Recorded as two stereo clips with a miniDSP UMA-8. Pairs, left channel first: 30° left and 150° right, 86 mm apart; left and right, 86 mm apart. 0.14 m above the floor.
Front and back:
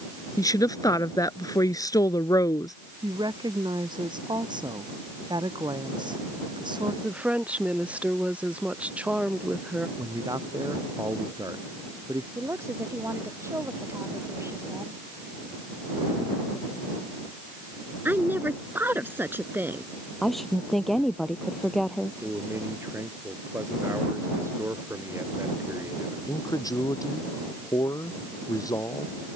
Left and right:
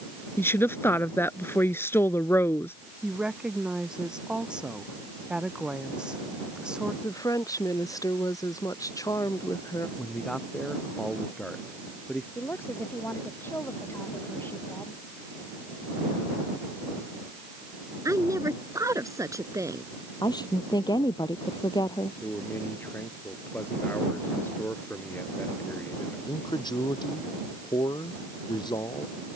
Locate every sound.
0.4 s a woman speaking: 40° left
3.0 s a woman speaking: 170° right
7.0 s a woman speaking: 135° left
10.0 s a man speaking: 175° left
12.3 s a woman speaking: 155° left
18.1 s a woman speaking: 100° right
20.2 s a woman speaking: 115° left
22.2 s a man speaking: 155° left
26.3 s a man speaking: 70° left